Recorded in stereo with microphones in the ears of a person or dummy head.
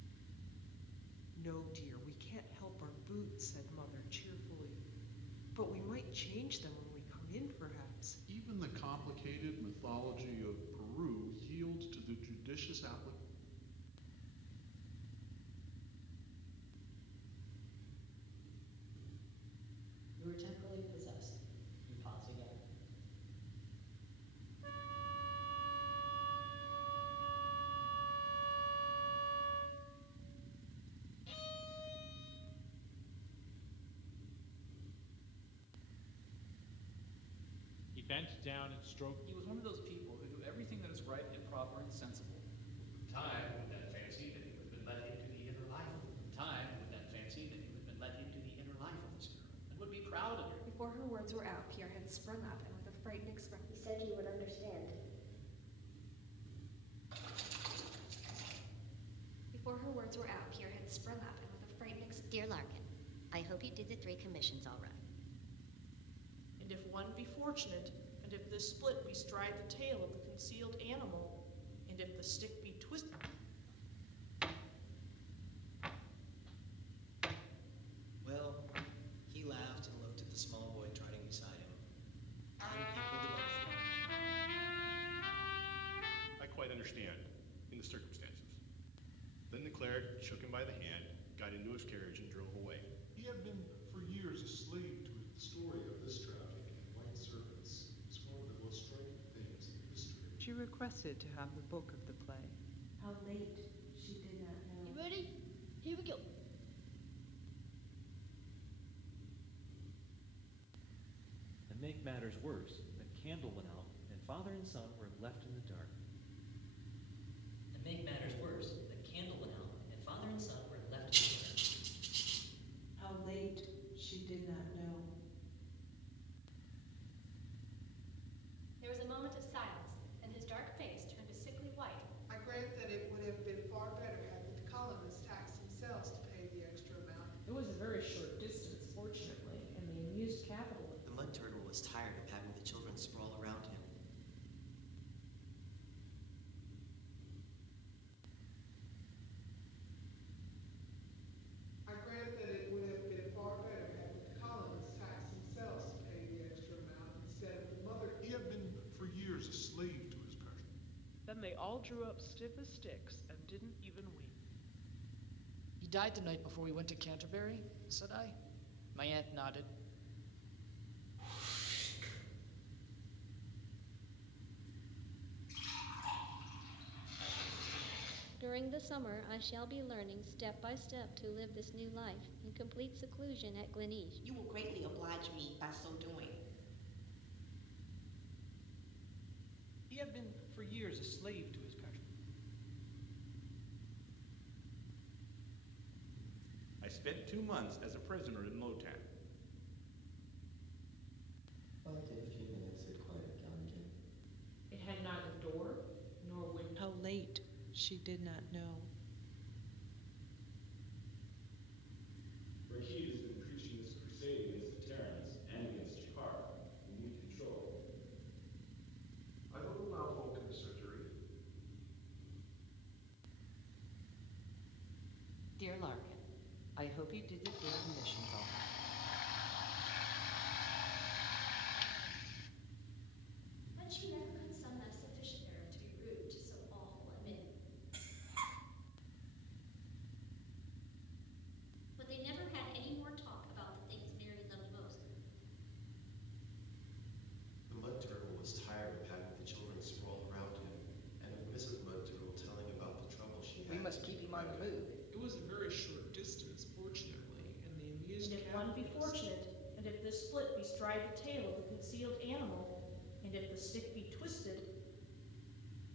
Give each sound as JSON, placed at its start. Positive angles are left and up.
{"t": 1.4, "sound": "a woman speaking", "side_deg": 55, "distance_m": 0.9}
{"t": 8.3, "sound": "a man speaking", "side_deg": -60, "distance_m": 1.2}
{"t": 20.2, "sound": "a man speaking", "side_deg": -20, "distance_m": 5.0}
{"t": 24.6, "sound": "a flute", "side_deg": -35, "distance_m": 1.0}
{"t": 31.3, "sound": "a violin", "side_deg": 35, "distance_m": 1.3}
{"t": 38.0, "sound": "a man speaking", "side_deg": 35, "distance_m": 0.6}
{"t": 39.3, "sound": "a man speaking", "side_deg": -35, "distance_m": 1.7}
{"t": 42.9, "sound": "a man speaking", "side_deg": 60, "distance_m": 6.5}
{"t": 46.2, "sound": "a man speaking", "side_deg": -30, "distance_m": 3.0}
{"t": 50.7, "sound": "a woman speaking", "side_deg": -15, "distance_m": 1.2}
{"t": 53.7, "sound": "a woman speaking", "side_deg": -15, "distance_m": 3.5}
{"t": 57.1, "sound": "a splash", "side_deg": -65, "distance_m": 2.5}
{"t": 59.5, "sound": "a woman speaking", "side_deg": -65, "distance_m": 2.5}
{"t": 62.3, "sound": "a woman speaking", "side_deg": -60, "distance_m": 0.8}
{"t": 66.6, "sound": "a woman speaking", "side_deg": -75, "distance_m": 1.6}
{"t": 73.1, "sound": "a cupboard door", "side_deg": 0, "distance_m": 0.6}
{"t": 78.2, "sound": "a man speaking", "side_deg": -75, "distance_m": 2.5}
{"t": 82.6, "sound": "a trumpet", "side_deg": 45, "distance_m": 1.3}
{"t": 86.4, "sound": "a man speaking", "side_deg": -55, "distance_m": 1.1}
{"t": 93.2, "sound": "a man speaking", "side_deg": -25, "distance_m": 2.0}
{"t": 95.3, "sound": "a man speaking", "side_deg": 85, "distance_m": 6.0}
{"t": 100.4, "sound": "a woman speaking", "side_deg": 10, "distance_m": 0.5}
{"t": 103.0, "sound": "a woman speaking", "side_deg": -5, "distance_m": 2.5}
{"t": 104.8, "sound": "a child speaking", "side_deg": -15, "distance_m": 0.6}
{"t": 111.7, "sound": "a man speaking", "side_deg": -10, "distance_m": 0.7}
{"t": 117.7, "sound": "a man speaking", "side_deg": 65, "distance_m": 6.5}
{"t": 121.1, "sound": "writing", "side_deg": -55, "distance_m": 3.5}
{"t": 123.0, "sound": "a woman speaking", "side_deg": 35, "distance_m": 4.0}
{"t": 128.8, "sound": "a woman speaking", "side_deg": -65, "distance_m": 3.5}
{"t": 132.3, "sound": "a woman speaking", "side_deg": -85, "distance_m": 5.5}
{"t": 137.5, "sound": "a woman speaking", "side_deg": 20, "distance_m": 1.5}
{"t": 141.1, "sound": "a man speaking", "side_deg": -80, "distance_m": 2.0}
{"t": 151.9, "sound": "a woman speaking", "side_deg": 70, "distance_m": 4.0}
{"t": 158.2, "sound": "a man speaking", "side_deg": 85, "distance_m": 1.6}
{"t": 161.3, "sound": "a woman speaking", "side_deg": 10, "distance_m": 0.6}
{"t": 165.8, "sound": "a man speaking", "side_deg": -80, "distance_m": 0.7}
{"t": 171.2, "sound": "a whoosh", "side_deg": -35, "distance_m": 7.0}
{"t": 175.5, "sound": "a splash", "side_deg": 60, "distance_m": 7.5}
{"t": 177.1, "sound": "tearing paper", "side_deg": 40, "distance_m": 1.6}
{"t": 178.4, "sound": "a woman speaking", "side_deg": -25, "distance_m": 0.6}
{"t": 184.2, "sound": "a woman speaking", "side_deg": -35, "distance_m": 2.5}
{"t": 189.9, "sound": "a man speaking", "side_deg": 10, "distance_m": 1.5}
{"t": 196.8, "sound": "a man speaking", "side_deg": -70, "distance_m": 1.3}
{"t": 201.8, "sound": "a man speaking", "side_deg": -30, "distance_m": 6.5}
{"t": 204.7, "sound": "a woman speaking", "side_deg": 10, "distance_m": 2.5}
{"t": 206.8, "sound": "a woman speaking", "side_deg": -35, "distance_m": 0.5}
{"t": 212.7, "sound": "a man speaking", "side_deg": 60, "distance_m": 6.5}
{"t": 219.5, "sound": "a man speaking", "side_deg": 10, "distance_m": 5.0}
{"t": 225.6, "sound": "a woman speaking", "side_deg": 30, "distance_m": 1.0}
{"t": 227.4, "sound": "a blender", "side_deg": 45, "distance_m": 0.6}
{"t": 233.8, "sound": "a woman speaking", "side_deg": 70, "distance_m": 6.5}
{"t": 237.9, "sound": "breathing", "side_deg": -20, "distance_m": 1.3}
{"t": 242.0, "sound": "a woman speaking", "side_deg": 70, "distance_m": 6.0}
{"t": 247.7, "sound": "a man speaking", "side_deg": 85, "distance_m": 6.5}
{"t": 253.7, "sound": "a man speaking", "side_deg": 20, "distance_m": 1.3}
{"t": 255.1, "sound": "a woman speaking", "side_deg": -55, "distance_m": 3.5}
{"t": 258.2, "sound": "a woman speaking", "side_deg": 50, "distance_m": 1.7}